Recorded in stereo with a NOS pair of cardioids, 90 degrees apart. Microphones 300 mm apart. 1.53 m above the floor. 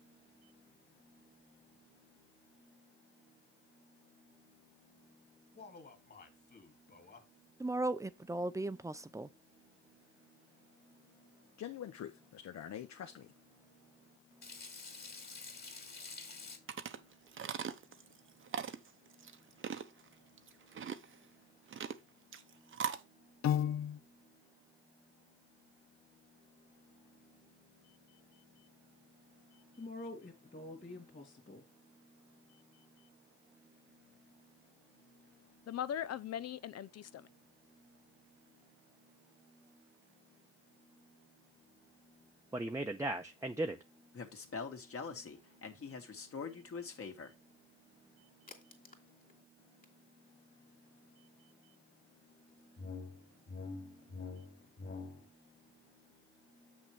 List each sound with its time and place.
5.5 s a man speaking: 35° left, 3 m
7.6 s a woman speaking: 10° right, 0.7 m
11.6 s a man speaking: 65° left, 1.1 m
14.4 s a running tap: 35° left, 3 m
16.7 s chewing: 40° right, 0.9 m
23.4 s a piano: 65° left, 0.8 m
29.8 s a woman speaking: 25° left, 2.5 m
35.7 s a woman speaking: 55° left, 0.7 m
42.5 s a man speaking: 10° right, 0.9 m
44.1 s a man speaking: 50° left, 2.5 m
48.5 s a crack: 30° left, 2.5 m
52.8 s a whoosh: 40° left, 2.5 m